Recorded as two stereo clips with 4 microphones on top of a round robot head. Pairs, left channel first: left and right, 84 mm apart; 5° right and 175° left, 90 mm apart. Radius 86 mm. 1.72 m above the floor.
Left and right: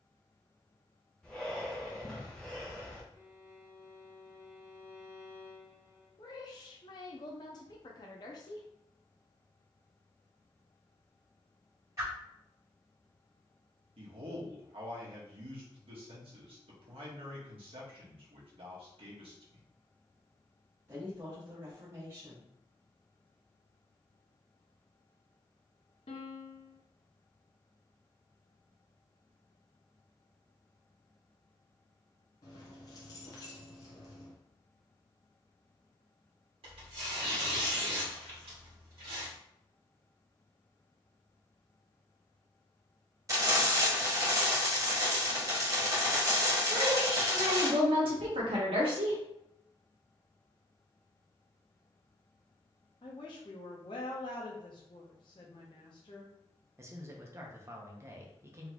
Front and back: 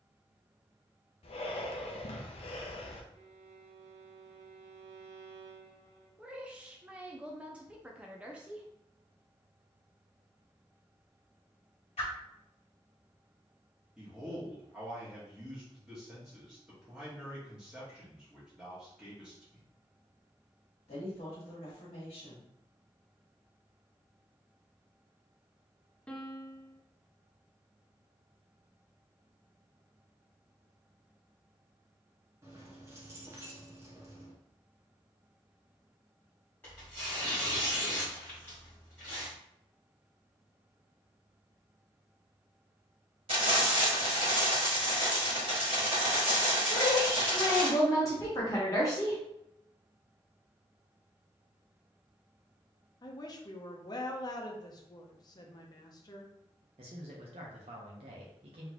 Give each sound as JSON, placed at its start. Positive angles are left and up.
{"t": 1.2, "sound": "breathing", "azimuth_deg": 5, "distance_m": 0.6}
{"t": 3.1, "sound": "a violin", "azimuth_deg": -100, "distance_m": 2.5}
{"t": 6.2, "sound": "a woman speaking", "azimuth_deg": 105, "distance_m": 0.6}
{"t": 12.0, "sound": "a whoosh", "azimuth_deg": -20, "distance_m": 2.0}
{"t": 14.0, "sound": "a man speaking", "azimuth_deg": -100, "distance_m": 1.6}
{"t": 20.9, "sound": "a woman speaking", "azimuth_deg": -30, "distance_m": 1.9}
{"t": 26.1, "sound": "a piano", "azimuth_deg": 75, "distance_m": 0.5}
{"t": 32.4, "sound": "keys jangling", "azimuth_deg": 125, "distance_m": 0.9}
{"t": 36.6, "sound": "tearing paper", "azimuth_deg": -80, "distance_m": 2.0}
{"t": 43.3, "sound": "frying", "azimuth_deg": -135, "distance_m": 1.8}
{"t": 46.7, "sound": "a woman speaking", "azimuth_deg": -65, "distance_m": 1.0}
{"t": 53.0, "sound": "a woman speaking", "azimuth_deg": 40, "distance_m": 0.8}
{"t": 56.8, "sound": "a man speaking", "azimuth_deg": -150, "distance_m": 1.0}